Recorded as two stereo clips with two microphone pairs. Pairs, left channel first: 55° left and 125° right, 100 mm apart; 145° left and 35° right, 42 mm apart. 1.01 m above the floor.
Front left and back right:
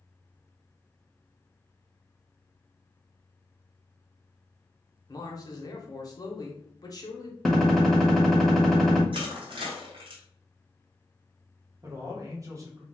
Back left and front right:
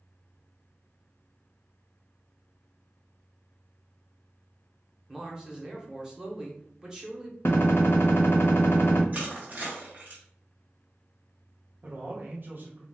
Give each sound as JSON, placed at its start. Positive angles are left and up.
{"t": 5.1, "sound": "a man speaking", "azimuth_deg": 30, "distance_m": 0.7}
{"t": 7.5, "sound": "a gunshot", "azimuth_deg": 140, "distance_m": 0.6}
{"t": 9.1, "sound": "crushing", "azimuth_deg": -90, "distance_m": 1.0}
{"t": 11.8, "sound": "a man speaking", "azimuth_deg": -75, "distance_m": 0.9}